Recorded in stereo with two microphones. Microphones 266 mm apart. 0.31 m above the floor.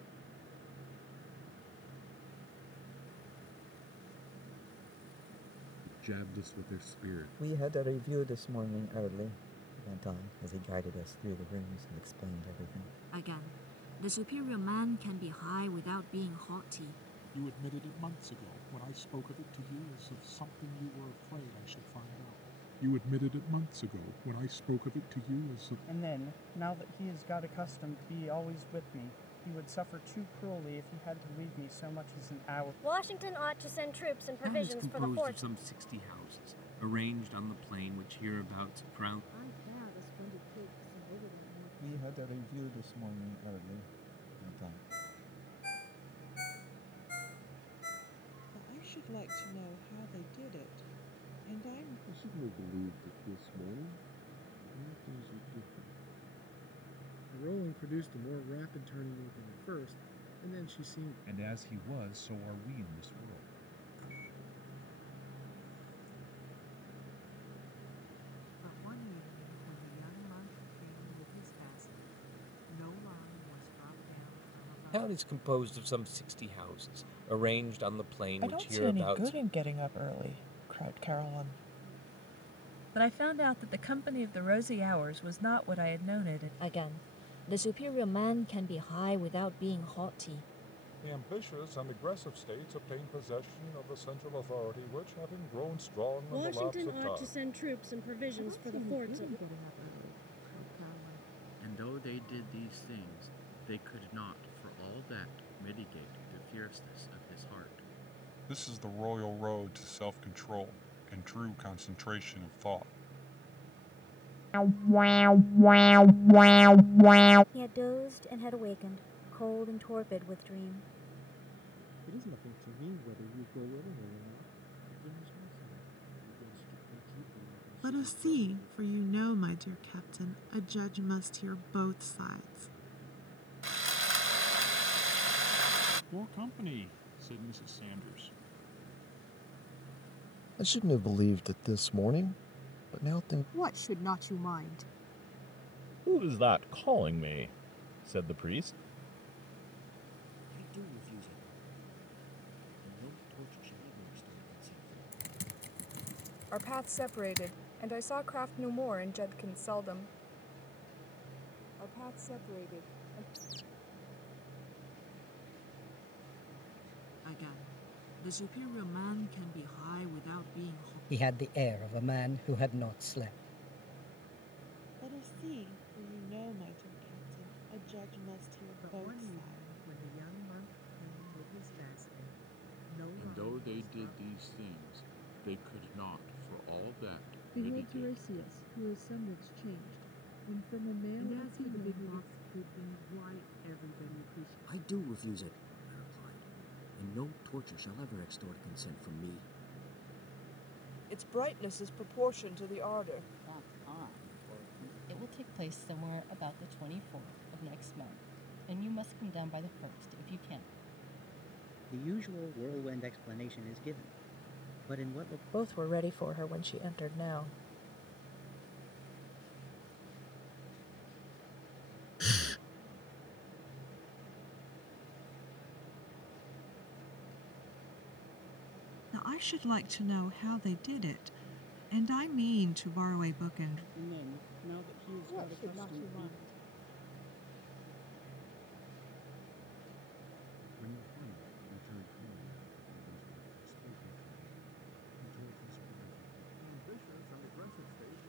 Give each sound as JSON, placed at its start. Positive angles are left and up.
{"t": 5.8, "sound": "a man speaking", "side_deg": -70}
{"t": 7.4, "sound": "a man speaking", "side_deg": -20}
{"t": 13.1, "sound": "a woman speaking", "side_deg": -65}
{"t": 17.3, "sound": "a man speaking", "side_deg": 25}
{"t": 22.8, "sound": "a man speaking", "side_deg": -50}
{"t": 25.9, "sound": "a man speaking", "side_deg": 10}
{"t": 32.8, "sound": "a woman speaking", "side_deg": 5}
{"t": 34.4, "sound": "a man speaking", "side_deg": -60}
{"t": 39.3, "sound": "a woman speaking", "side_deg": -60}
{"t": 41.8, "sound": "a man speaking", "side_deg": -25}
{"t": 44.9, "sound": "a ringtone", "side_deg": 40}
{"t": 48.5, "sound": "a woman speaking", "side_deg": 35}
{"t": 52.1, "sound": "a man speaking", "side_deg": -40}
{"t": 57.3, "sound": "a man speaking", "side_deg": 50}
{"t": 61.3, "sound": "a man speaking", "side_deg": -45}
{"t": 64.0, "sound": "a microwave", "side_deg": -45}
{"t": 68.6, "sound": "a woman speaking", "side_deg": 85}
{"t": 74.9, "sound": "a man speaking", "side_deg": -20}
{"t": 78.4, "sound": "a woman speaking", "side_deg": -25}
{"t": 83.0, "sound": "a woman speaking", "side_deg": -50}
{"t": 86.6, "sound": "a woman speaking", "side_deg": 25}
{"t": 91.0, "sound": "a man speaking", "side_deg": 20}
{"t": 96.3, "sound": "a woman speaking", "side_deg": -30}
{"t": 98.4, "sound": "a woman speaking", "side_deg": -70}
{"t": 101.6, "sound": "a man speaking", "side_deg": 70}
{"t": 108.5, "sound": "a man speaking", "side_deg": 0}
{"t": 114.5, "sound": "an alarm", "side_deg": 5}
{"t": 117.5, "sound": "a woman speaking", "side_deg": 10}
{"t": 122.1, "sound": "a man speaking", "side_deg": -55}
{"t": 124.9, "sound": "a man speaking", "side_deg": -55}
{"t": 127.8, "sound": "a woman speaking", "side_deg": -55}
{"t": 133.6, "sound": "sawing", "side_deg": -50}
{"t": 136.1, "sound": "a man speaking", "side_deg": -25}
{"t": 140.6, "sound": "a man speaking", "side_deg": 20}
{"t": 143.5, "sound": "a woman speaking", "side_deg": 15}
{"t": 146.1, "sound": "a man speaking", "side_deg": -25}
{"t": 150.5, "sound": "a man speaking", "side_deg": -75}
{"t": 155.1, "sound": "typing on a keyboard", "side_deg": 45}
{"t": 156.5, "sound": "a woman speaking", "side_deg": 10}
{"t": 161.8, "sound": "a woman speaking", "side_deg": 10}
{"t": 163.3, "sound": "a bird", "side_deg": 65}
{"t": 167.2, "sound": "a woman speaking", "side_deg": 55}
{"t": 171.1, "sound": "a man speaking", "side_deg": 35}
{"t": 175.0, "sound": "a woman speaking", "side_deg": -25}
{"t": 178.8, "sound": "a woman speaking", "side_deg": -50}
{"t": 183.2, "sound": "a man speaking", "side_deg": -70}
{"t": 187.6, "sound": "a woman speaking", "side_deg": 55}
{"t": 191.2, "sound": "a woman speaking", "side_deg": 55}
{"t": 194.7, "sound": "a man speaking", "side_deg": 15}
{"t": 201.1, "sound": "a woman speaking", "side_deg": 25}
{"t": 203.5, "sound": "a man speaking", "side_deg": -20}
{"t": 205.1, "sound": "a woman speaking", "side_deg": -25}
{"t": 211.9, "sound": "a man speaking", "side_deg": 5}
{"t": 215.5, "sound": "a woman speaking", "side_deg": 20}
{"t": 222.2, "sound": "breathing", "side_deg": 60}
{"t": 229.1, "sound": "a woman speaking", "side_deg": -60}
{"t": 233.9, "sound": "a man speaking", "side_deg": -45}
{"t": 235.3, "sound": "a woman speaking", "side_deg": 20}
{"t": 240.8, "sound": "a man speaking", "side_deg": -75}
{"t": 246.6, "sound": "a man speaking", "side_deg": -70}